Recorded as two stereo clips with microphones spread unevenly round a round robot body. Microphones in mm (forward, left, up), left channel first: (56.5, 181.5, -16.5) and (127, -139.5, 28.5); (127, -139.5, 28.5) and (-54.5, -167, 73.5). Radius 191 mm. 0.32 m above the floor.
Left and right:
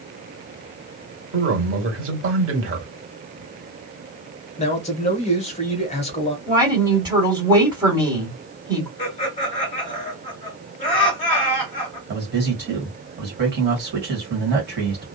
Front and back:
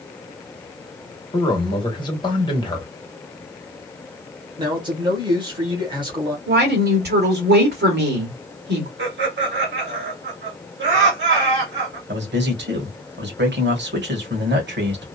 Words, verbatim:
Her own mother has abandoned her. Now it's of no use for you to ask a lot. Why didn't you turtles wait for me? He... I was busy too. I was breaking off switches from the nut trees.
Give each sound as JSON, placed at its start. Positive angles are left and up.
{"t": 1.3, "sound": "a man speaking", "azimuth_deg": -30, "distance_m": 1.4}
{"t": 4.6, "sound": "a man speaking", "azimuth_deg": 120, "distance_m": 0.9}
{"t": 6.5, "sound": "a woman speaking", "azimuth_deg": -160, "distance_m": 1.7}
{"t": 9.0, "sound": "laughter", "azimuth_deg": 165, "distance_m": 1.5}
{"t": 12.1, "sound": "a man speaking", "azimuth_deg": -145, "distance_m": 1.5}